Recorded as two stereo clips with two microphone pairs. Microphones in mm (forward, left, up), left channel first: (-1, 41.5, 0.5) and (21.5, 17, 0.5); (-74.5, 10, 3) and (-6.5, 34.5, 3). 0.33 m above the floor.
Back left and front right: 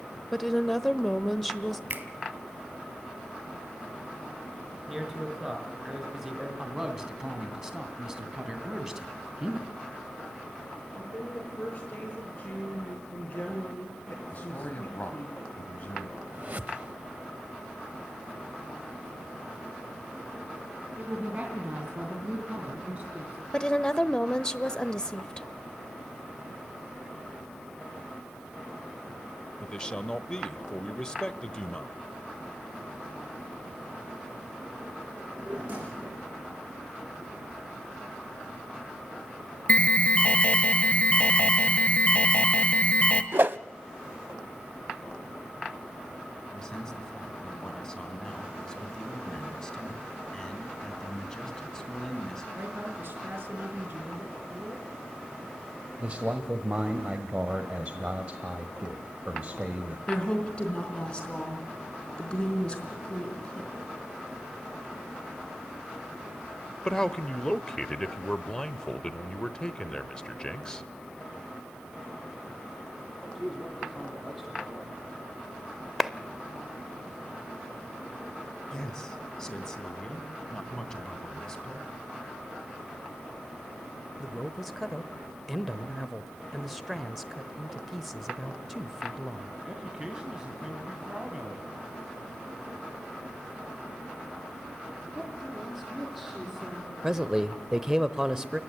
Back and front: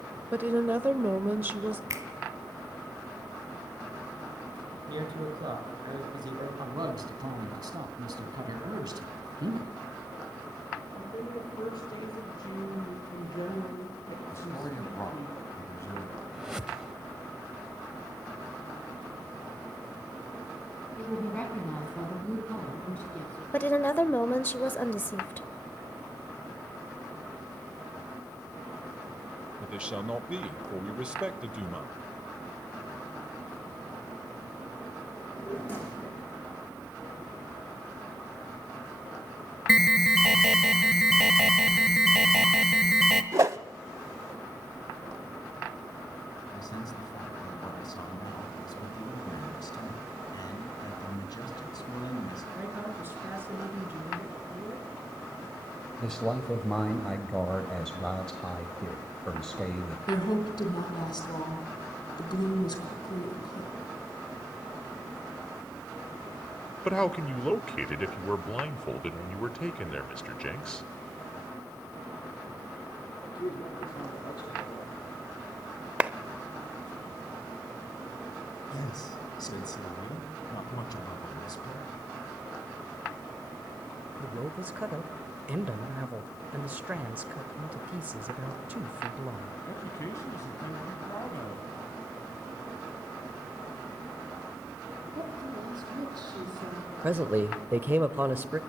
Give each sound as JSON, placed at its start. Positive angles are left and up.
{"t": 0.3, "sound": "a woman speaking", "azimuth_deg": 50, "distance_m": 0.9}
{"t": 1.9, "sound": "a finger snap", "azimuth_deg": -20, "distance_m": 1.6}
{"t": 4.9, "sound": "a man speaking", "azimuth_deg": 35, "distance_m": 5.0}
{"t": 6.6, "sound": "a man speaking", "azimuth_deg": 25, "distance_m": 3.0}
{"t": 10.9, "sound": "a woman speaking", "azimuth_deg": 175, "distance_m": 7.0}
{"t": 14.3, "sound": "a man speaking", "azimuth_deg": 160, "distance_m": 2.5}
{"t": 16.3, "sound": "a whoosh", "azimuth_deg": -60, "distance_m": 1.0}
{"t": 21.0, "sound": "a woman speaking", "azimuth_deg": -90, "distance_m": 3.5}
{"t": 23.5, "sound": "a woman speaking", "azimuth_deg": 175, "distance_m": 0.9}
{"t": 29.6, "sound": "a man speaking", "azimuth_deg": 85, "distance_m": 0.9}
{"t": 35.2, "sound": "a drawer", "azimuth_deg": -95, "distance_m": 8.5}
{"t": 39.7, "sound": "an alarm", "azimuth_deg": 105, "distance_m": 1.2}
{"t": 43.3, "sound": "a whoosh", "azimuth_deg": -25, "distance_m": 0.6}
{"t": 46.5, "sound": "a man speaking", "azimuth_deg": -155, "distance_m": 3.0}
{"t": 52.5, "sound": "a woman speaking", "azimuth_deg": -40, "distance_m": 4.0}
{"t": 56.0, "sound": "a man speaking", "azimuth_deg": -80, "distance_m": 1.5}
{"t": 60.1, "sound": "a woman speaking", "azimuth_deg": -170, "distance_m": 4.5}
{"t": 66.8, "sound": "a man speaking", "azimuth_deg": 140, "distance_m": 1.0}
{"t": 73.3, "sound": "a man speaking", "azimuth_deg": -135, "distance_m": 8.5}
{"t": 76.0, "sound": "a clap", "azimuth_deg": 25, "distance_m": 0.6}
{"t": 78.7, "sound": "a man speaking", "azimuth_deg": -155, "distance_m": 2.5}
{"t": 84.2, "sound": "a man speaking", "azimuth_deg": 45, "distance_m": 1.0}
{"t": 89.6, "sound": "a man speaking", "azimuth_deg": -115, "distance_m": 2.5}
{"t": 95.2, "sound": "a woman speaking", "azimuth_deg": 40, "distance_m": 9.5}
{"t": 97.0, "sound": "a man speaking", "azimuth_deg": 10, "distance_m": 0.9}